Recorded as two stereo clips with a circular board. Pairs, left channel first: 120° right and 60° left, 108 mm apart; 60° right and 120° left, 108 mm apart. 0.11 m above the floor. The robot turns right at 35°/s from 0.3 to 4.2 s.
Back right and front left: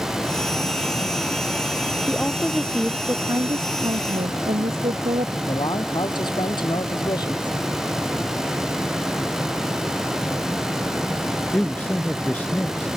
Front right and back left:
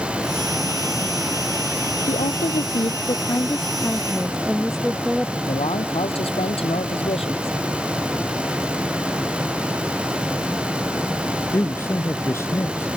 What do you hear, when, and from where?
2.1 s a woman speaking: 45° right; by 5.4 s 30° left
5.5 s a man speaking: 75° right
11.5 s a man speaking: 65° right